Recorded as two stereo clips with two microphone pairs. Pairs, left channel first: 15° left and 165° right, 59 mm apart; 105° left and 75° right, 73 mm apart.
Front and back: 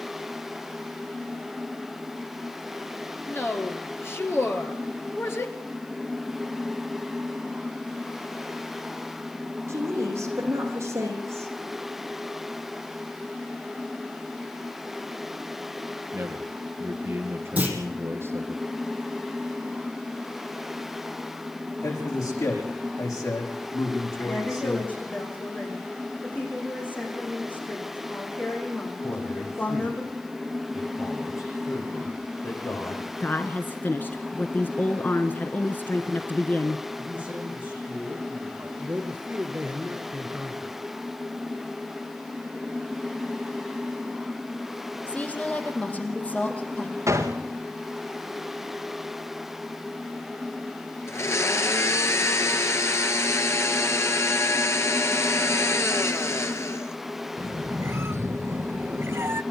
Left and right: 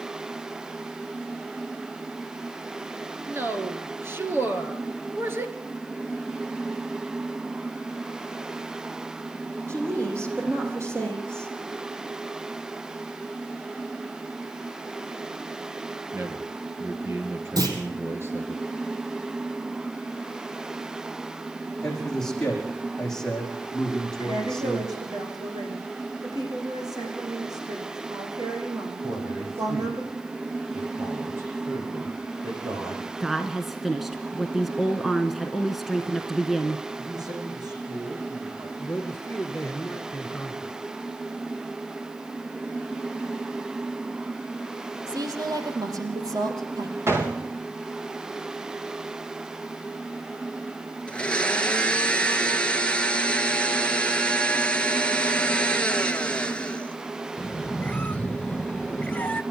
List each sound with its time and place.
3.3 s a woman speaking: 25° right, 2.5 m
9.7 s a woman speaking: 125° right, 7.5 m
16.1 s a man speaking: 125° right, 2 m
17.6 s a clunk: 100° right, 4 m
21.8 s a man speaking: 25° left, 6 m
24.2 s a woman speaking: 45° right, 7 m
29.0 s a man speaking: 20° right, 8.5 m
33.2 s a woman speaking: 15° left, 1.3 m
37.0 s a man speaking: 95° right, 7 m
38.8 s a man speaking: 155° left, 1.7 m
45.1 s a woman speaking: 50° right, 3.5 m
47.1 s a gunshot: 125° right, 3 m
51.1 s a blender: 35° left, 1.5 m
57.4 s a squeak: 165° left, 0.6 m